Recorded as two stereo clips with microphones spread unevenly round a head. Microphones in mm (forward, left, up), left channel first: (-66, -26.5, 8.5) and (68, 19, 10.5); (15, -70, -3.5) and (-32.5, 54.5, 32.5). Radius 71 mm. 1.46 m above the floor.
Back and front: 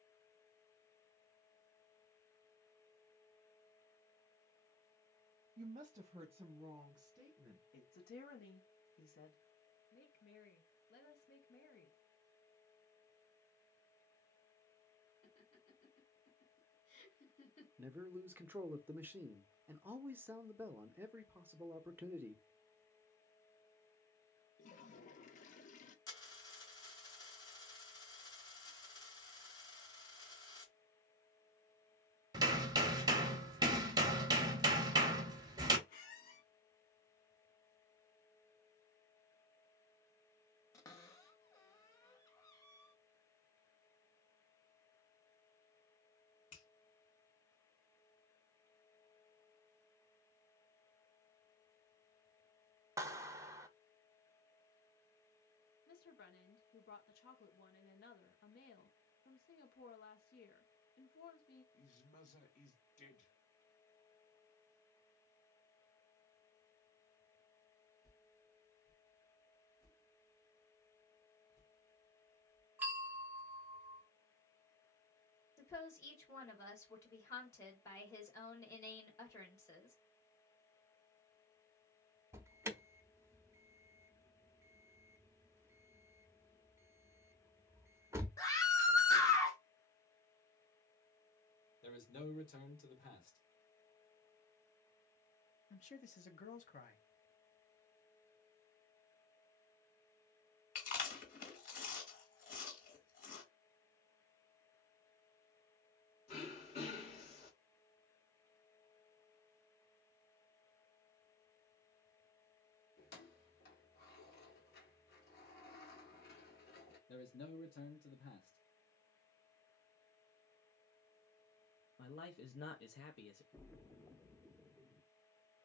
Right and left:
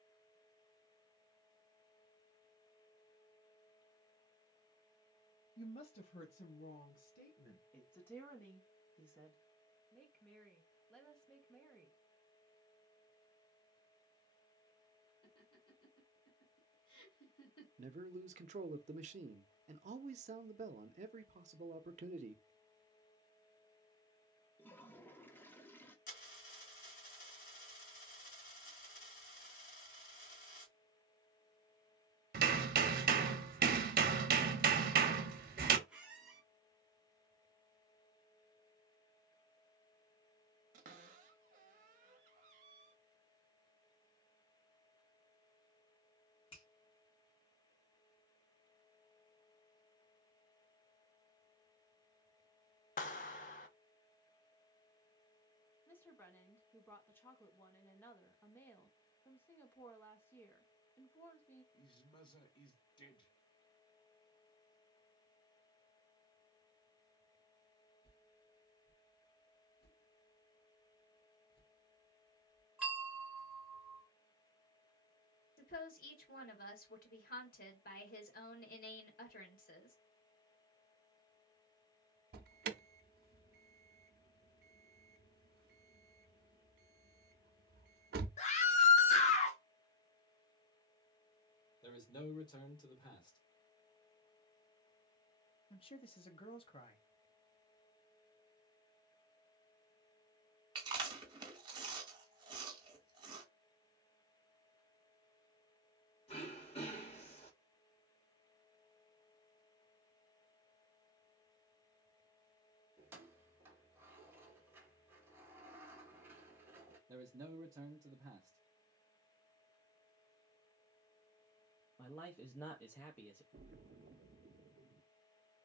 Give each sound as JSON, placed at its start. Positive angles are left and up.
{"t": 5.6, "sound": "a woman speaking", "azimuth_deg": -35, "distance_m": 0.6}
{"t": 7.7, "sound": "a woman speaking", "azimuth_deg": -145, "distance_m": 1.1}
{"t": 9.9, "sound": "a woman speaking", "azimuth_deg": -150, "distance_m": 0.9}
{"t": 15.2, "sound": "laughter", "azimuth_deg": -125, "distance_m": 2.5}
{"t": 17.8, "sound": "a man speaking", "azimuth_deg": 95, "distance_m": 0.6}
{"t": 24.6, "sound": "a toilet flushing", "azimuth_deg": -135, "distance_m": 0.6}
{"t": 26.1, "sound": "a dropped coin", "azimuth_deg": -100, "distance_m": 2.5}
{"t": 32.3, "sound": "hammering", "azimuth_deg": 85, "distance_m": 0.7}
{"t": 35.9, "sound": "a squeak", "azimuth_deg": -175, "distance_m": 1.1}
{"t": 40.7, "sound": "a cupboard door", "azimuth_deg": 130, "distance_m": 0.8}
{"t": 46.5, "sound": "a finger snap", "azimuth_deg": -120, "distance_m": 1.9}
{"t": 53.0, "sound": "a clap", "azimuth_deg": -40, "distance_m": 0.5}
{"t": 55.9, "sound": "a woman speaking", "azimuth_deg": -140, "distance_m": 1.1}
{"t": 61.7, "sound": "a man speaking", "azimuth_deg": -125, "distance_m": 1.4}
{"t": 68.0, "sound": "a whoosh", "azimuth_deg": -70, "distance_m": 2.0}
{"t": 72.8, "sound": "a bell", "azimuth_deg": 80, "distance_m": 1.1}
{"t": 75.6, "sound": "a woman speaking", "azimuth_deg": -90, "distance_m": 1.8}
{"t": 82.3, "sound": "an alarm", "azimuth_deg": 90, "distance_m": 0.6}
{"t": 88.4, "sound": "a scream", "azimuth_deg": -95, "distance_m": 0.9}
{"t": 91.8, "sound": "a man speaking", "azimuth_deg": -125, "distance_m": 1.9}
{"t": 95.7, "sound": "a man speaking", "azimuth_deg": -125, "distance_m": 0.9}
{"t": 100.8, "sound": "chewing", "azimuth_deg": 165, "distance_m": 1.7}
{"t": 106.3, "sound": "throat clearing", "azimuth_deg": -115, "distance_m": 1.9}
{"t": 113.0, "sound": "keys jangling", "azimuth_deg": 180, "distance_m": 1.3}
{"t": 117.1, "sound": "a man speaking", "azimuth_deg": 180, "distance_m": 0.8}
{"t": 122.0, "sound": "a man speaking", "azimuth_deg": -150, "distance_m": 0.7}
{"t": 123.5, "sound": "a splash", "azimuth_deg": 115, "distance_m": 0.6}